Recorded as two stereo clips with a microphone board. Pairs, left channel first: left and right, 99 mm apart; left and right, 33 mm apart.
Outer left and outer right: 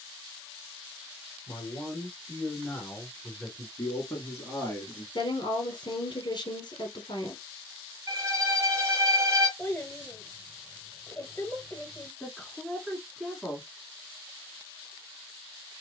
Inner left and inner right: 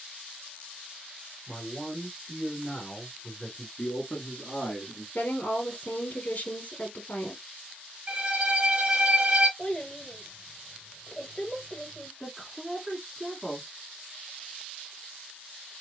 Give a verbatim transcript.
My one fear now was that he'd be open his eyes and setting all the sane traditions at defiance. Wait a minute. It's the clever devil.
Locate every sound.
1.5 s a man speaking: 35° left (ahead or behind), 2.0 m; by 3.7 s 15° right (ahead or behind), 1.9 m
3.8 s a man speaking: 30° left (ahead or behind), 1.6 m
5.2 s a woman speaking: 45° left (ahead or behind), 1.9 m
8.1 s a violin: 35° right (ahead or behind), 2.0 m
9.6 s a child speaking: 15° left (ahead or behind), 1.9 m
12.2 s a woman speaking: 5° left (ahead or behind), 1.7 m